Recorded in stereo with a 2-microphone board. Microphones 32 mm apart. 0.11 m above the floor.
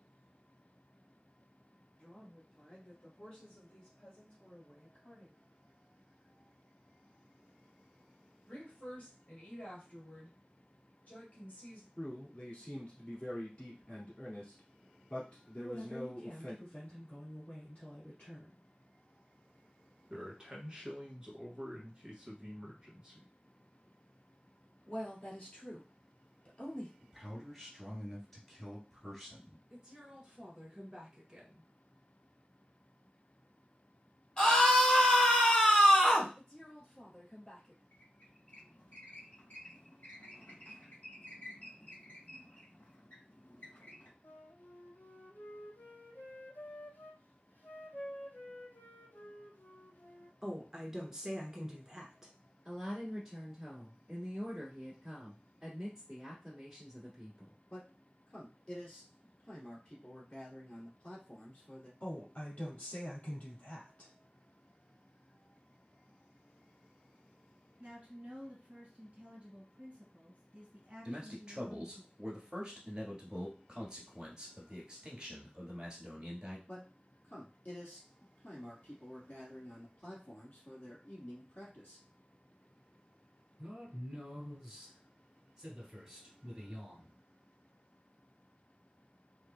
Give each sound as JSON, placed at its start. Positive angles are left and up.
{"t": 2.0, "sound": "a woman speaking", "side_deg": 20, "distance_m": 1.3}
{"t": 8.5, "sound": "a woman speaking", "side_deg": 40, "distance_m": 2.5}
{"t": 12.0, "sound": "a man speaking", "side_deg": 30, "distance_m": 2.0}
{"t": 15.6, "sound": "a woman speaking", "side_deg": 30, "distance_m": 2.0}
{"t": 20.1, "sound": "a man speaking", "side_deg": -25, "distance_m": 1.4}
{"t": 24.9, "sound": "a woman speaking", "side_deg": 35, "distance_m": 2.0}
{"t": 27.0, "sound": "a man speaking", "side_deg": 10, "distance_m": 1.7}
{"t": 29.7, "sound": "a woman speaking", "side_deg": -15, "distance_m": 1.5}
{"t": 34.4, "sound": "a scream", "side_deg": 30, "distance_m": 2.5}
{"t": 36.4, "sound": "a woman speaking", "side_deg": 20, "distance_m": 3.0}
{"t": 37.9, "sound": "a squeak", "side_deg": 55, "distance_m": 2.5}
{"t": 44.2, "sound": "a flute", "side_deg": 70, "distance_m": 0.7}
{"t": 50.4, "sound": "a woman speaking", "side_deg": -20, "distance_m": 1.1}
{"t": 52.6, "sound": "a woman speaking", "side_deg": -10, "distance_m": 1.8}
{"t": 57.7, "sound": "a man speaking", "side_deg": 30, "distance_m": 2.0}
{"t": 62.0, "sound": "a woman speaking", "side_deg": 45, "distance_m": 3.0}
{"t": 67.8, "sound": "a woman speaking", "side_deg": -40, "distance_m": 2.0}
{"t": 71.0, "sound": "a man speaking", "side_deg": -25, "distance_m": 1.4}
{"t": 76.7, "sound": "a man speaking", "side_deg": 50, "distance_m": 2.5}
{"t": 83.6, "sound": "a man speaking", "side_deg": -10, "distance_m": 2.0}